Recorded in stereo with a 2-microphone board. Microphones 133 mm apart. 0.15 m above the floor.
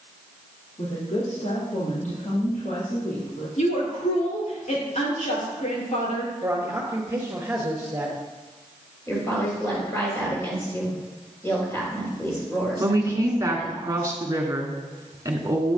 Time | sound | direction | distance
0.8 | a woman speaking | 50° left (ahead or behind) | 4 m
3.6 | a woman speaking | 65° left (ahead or behind) | 3.5 m
6.4 | a man speaking | 20° right (ahead or behind) | 2 m
9.1 | a woman speaking | 20° left (ahead or behind) | 4 m
12.8 | a woman speaking | 25° right (ahead or behind) | 1.3 m